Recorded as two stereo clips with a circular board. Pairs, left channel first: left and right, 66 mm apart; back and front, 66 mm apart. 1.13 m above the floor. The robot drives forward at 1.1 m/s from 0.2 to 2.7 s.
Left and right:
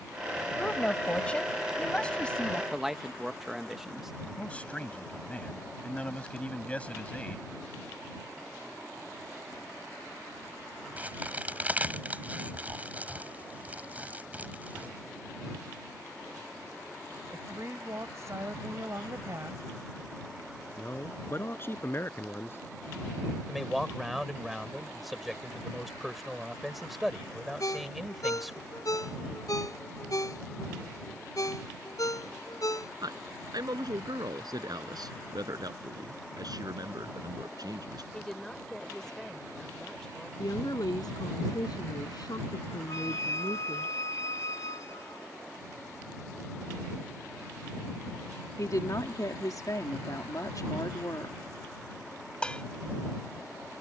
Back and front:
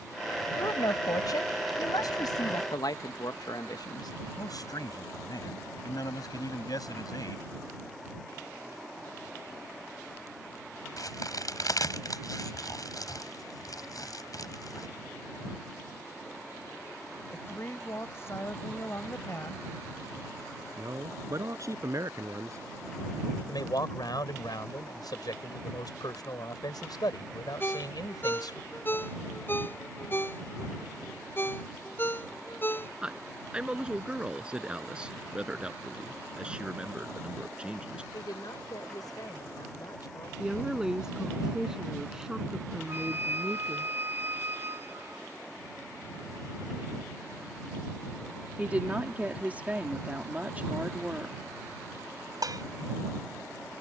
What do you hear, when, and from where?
0.6 s a woman speaking: 160° left; by 2.6 s 165° left
2.7 s a man speaking: 175° right
4.4 s a man speaking: 160° left
11.0 s a crack: 155° right
17.3 s a woman speaking: 130° right
20.8 s a man speaking: 35° left
23.5 s a man speaking: straight behind
27.6 s a ringtone: 120° left
33.0 s a man speaking: 75° right
38.1 s a woman speaking: 175° left
40.4 s a woman speaking: 80° left
42.9 s a flute: 50° left
48.6 s a woman speaking: 65° left
52.4 s dishes clattering: 15° left